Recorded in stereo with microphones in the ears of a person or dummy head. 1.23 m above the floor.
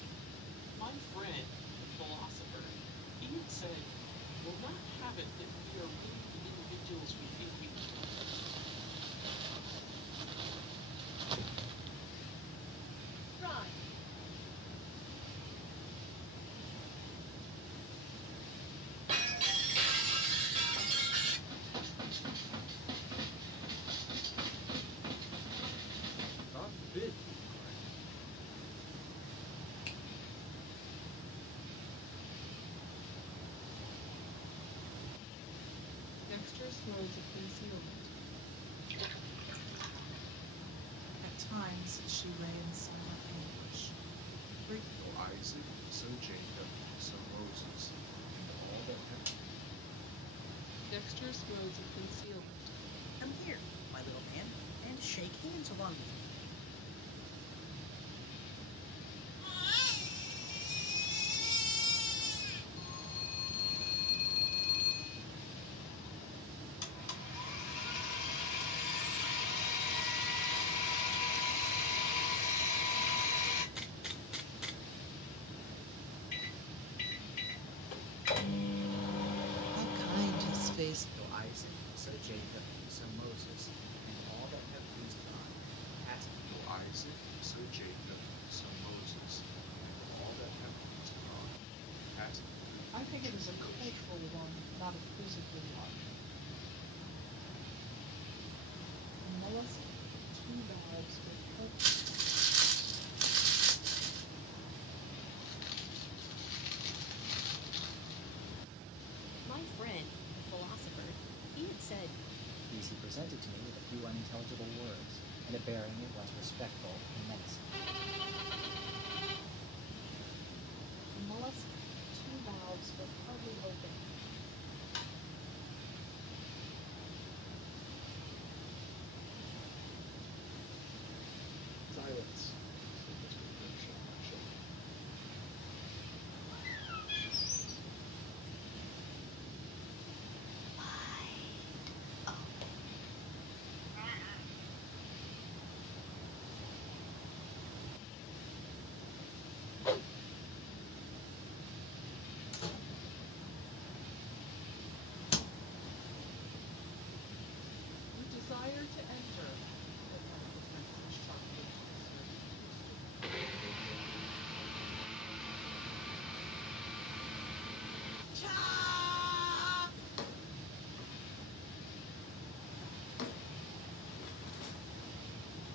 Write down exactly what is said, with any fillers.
My friend, the philosopher, he had said, we'll not have it that we are really the individuals we think we become. Right. God forbid, he cried. Dexterous rolls of concealment. At times, she lay in silent anguish. Like no Isaac, so Jacob, so Moses, and all that had been. Dexterous rolls of concealment. Come here, my little man, and shake hands along with me. Face. Though Isaac, so Jacob, so Moses, and all that have pleased God. Patty. Though Isaac, so Jacob, so Moses, and all that have pleased God. Patty. Through I think it is a cultural one, not a physical one. The mollusk two valves were pet. My friend, the philosopher, he had said. These he presented to me with a few unintelligible words, and a bearing at once respectful and menacing. The mollusk's two valves were partly open. Silence, said Mister Grimshaw, sharply. Wide open. We desire to enter, said one of the princes sharply to a servant who stood before him. Cha!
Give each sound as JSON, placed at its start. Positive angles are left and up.
{"t": 0.8, "sound": "a man speaking", "side_deg": 35, "distance_m": 3.0}
{"t": 7.8, "sound": "crumpling", "side_deg": -30, "distance_m": 0.5}
{"t": 13.4, "sound": "a woman speaking", "side_deg": 25, "distance_m": 2.5}
{"t": 19.1, "sound": "breaking glass", "side_deg": -35, "distance_m": 2.0}
{"t": 21.5, "sound": "dishes clattering", "side_deg": -25, "distance_m": 1.2}
{"t": 26.5, "sound": "a man speaking", "side_deg": 5, "distance_m": 1.1}
{"t": 29.9, "sound": "a finger snap", "side_deg": 30, "distance_m": 1.0}
{"t": 36.3, "sound": "a woman speaking", "side_deg": 60, "distance_m": 1.5}
{"t": 38.9, "sound": "a splash", "side_deg": -60, "distance_m": 1.5}
{"t": 41.2, "sound": "a woman speaking", "side_deg": -70, "distance_m": 1.2}
{"t": 45.0, "sound": "a man speaking", "side_deg": -70, "distance_m": 1.5}
{"t": 49.3, "sound": "a snare drum", "side_deg": -10, "distance_m": 1.0}
{"t": 50.9, "sound": "a woman speaking", "side_deg": 50, "distance_m": 0.7}
{"t": 53.2, "sound": "a man speaking", "side_deg": 60, "distance_m": 0.7}
{"t": 59.4, "sound": "a baby crying", "side_deg": 25, "distance_m": 2.5}
{"t": 62.8, "sound": "a phone ringing", "side_deg": 40, "distance_m": 0.8}
{"t": 66.8, "sound": "a blender", "side_deg": 50, "distance_m": 3.0}
{"t": 73.8, "sound": "a gunshot", "side_deg": -5, "distance_m": 0.8}
{"t": 76.3, "sound": "a microwave", "side_deg": 50, "distance_m": 1.5}
{"t": 79.7, "sound": "a woman speaking", "side_deg": -75, "distance_m": 0.8}
{"t": 81.2, "sound": "a man speaking", "side_deg": -45, "distance_m": 1.1}
{"t": 86.5, "sound": "a man speaking", "side_deg": 70, "distance_m": 1.5}
{"t": 92.9, "sound": "a woman speaking", "side_deg": -25, "distance_m": 1.8}
{"t": 99.2, "sound": "a woman speaking", "side_deg": -50, "distance_m": 0.8}
{"t": 101.8, "sound": "crumpling", "side_deg": -70, "distance_m": 2.0}
{"t": 105.3, "sound": "a crack", "side_deg": 50, "distance_m": 1.3}
{"t": 109.5, "sound": "a man speaking", "side_deg": 40, "distance_m": 0.6}
{"t": 112.7, "sound": "a man speaking", "side_deg": -15, "distance_m": 0.8}
{"t": 117.7, "sound": "a violin", "side_deg": -10, "distance_m": 2.5}
{"t": 121.1, "sound": "a woman speaking", "side_deg": -25, "distance_m": 1.8}
{"t": 125.0, "sound": "tapping", "side_deg": 55, "distance_m": 0.9}
{"t": 131.9, "sound": "a man speaking", "side_deg": 35, "distance_m": 2.5}
{"t": 136.5, "sound": "a bird", "side_deg": 45, "distance_m": 3.0}
{"t": 140.8, "sound": "whispering", "side_deg": 85, "distance_m": 1.8}
{"t": 143.9, "sound": "a cat meowing", "side_deg": -40, "distance_m": 0.7}
{"t": 149.8, "sound": "a whoosh", "side_deg": 15, "distance_m": 0.6}
{"t": 152.5, "sound": "a door slam", "side_deg": 30, "distance_m": 0.8}
{"t": 158.2, "sound": "a woman speaking", "side_deg": 70, "distance_m": 1.4}
{"t": 163.2, "sound": "a blender", "side_deg": -5, "distance_m": 0.7}
{"t": 168.3, "sound": "a scream", "side_deg": 40, "distance_m": 1.0}
{"t": 170.0, "sound": "a drawer", "side_deg": 50, "distance_m": 0.6}